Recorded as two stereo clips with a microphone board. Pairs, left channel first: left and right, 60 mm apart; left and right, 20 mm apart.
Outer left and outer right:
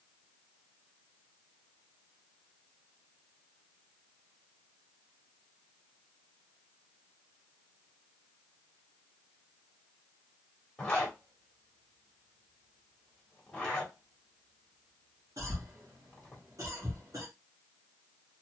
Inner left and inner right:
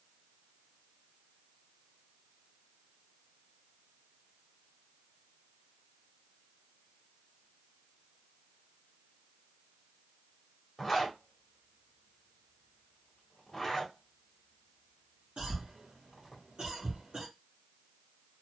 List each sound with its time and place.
10.8 s a zipper: 20° left (ahead or behind), 1.2 m
15.4 s a cough: 75° right (ahead or behind), 0.9 m